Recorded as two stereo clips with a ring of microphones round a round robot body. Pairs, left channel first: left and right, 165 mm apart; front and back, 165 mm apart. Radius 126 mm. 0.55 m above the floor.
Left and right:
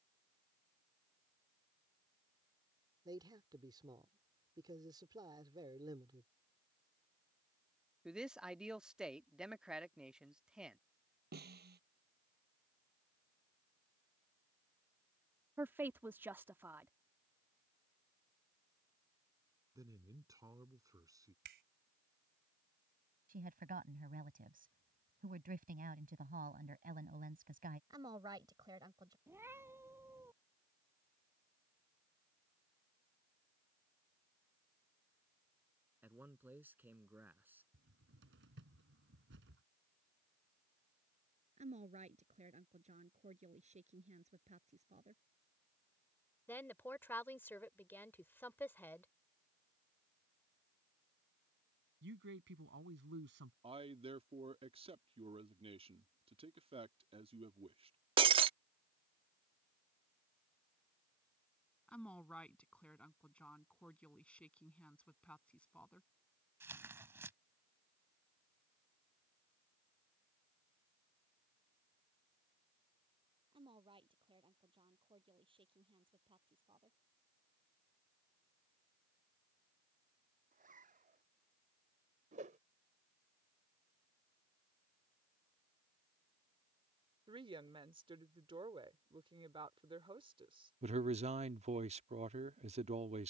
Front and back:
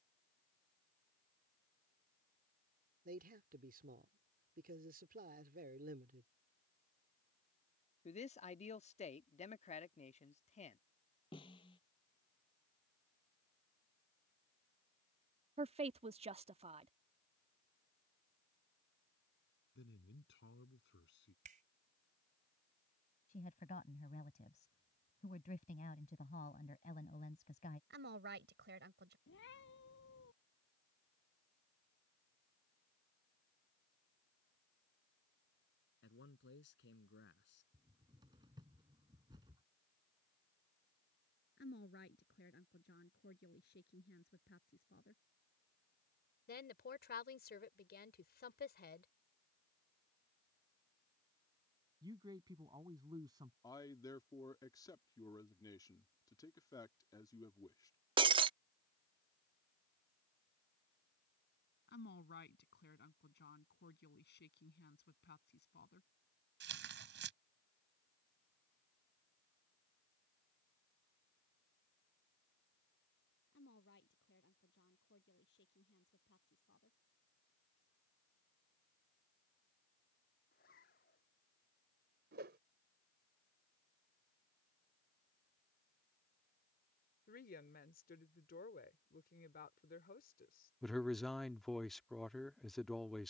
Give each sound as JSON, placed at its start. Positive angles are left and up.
{"t": 3.0, "sound": "a man speaking", "azimuth_deg": -155}
{"t": 8.1, "sound": "a man speaking", "azimuth_deg": -5}
{"t": 11.3, "sound": "a snare drum", "azimuth_deg": -70}
{"t": 15.6, "sound": "a woman speaking", "azimuth_deg": -160}
{"t": 19.8, "sound": "a man speaking", "azimuth_deg": -20}
{"t": 21.4, "sound": "a finger snap", "azimuth_deg": -125}
{"t": 23.3, "sound": "a woman speaking", "azimuth_deg": -55}
{"t": 27.9, "sound": "a woman speaking", "azimuth_deg": -160}
{"t": 29.3, "sound": "a cat meowing", "azimuth_deg": -15}
{"t": 36.0, "sound": "a man speaking", "azimuth_deg": -10}
{"t": 37.7, "sound": "a cupboard door", "azimuth_deg": -105}
{"t": 41.6, "sound": "a woman speaking", "azimuth_deg": -40}
{"t": 46.5, "sound": "a woman speaking", "azimuth_deg": 15}
{"t": 52.0, "sound": "a man speaking", "azimuth_deg": -105}
{"t": 53.6, "sound": "a man speaking", "azimuth_deg": -60}
{"t": 58.2, "sound": "breaking glass", "azimuth_deg": -135}
{"t": 61.9, "sound": "a woman speaking", "azimuth_deg": 10}
{"t": 66.6, "sound": "tearing paper", "azimuth_deg": -170}
{"t": 73.5, "sound": "a woman speaking", "azimuth_deg": -30}
{"t": 80.5, "sound": "a zipper", "azimuth_deg": -50}
{"t": 82.3, "sound": "a whoosh", "azimuth_deg": -145}
{"t": 87.3, "sound": "a woman speaking", "azimuth_deg": -30}
{"t": 90.8, "sound": "a man speaking", "azimuth_deg": -90}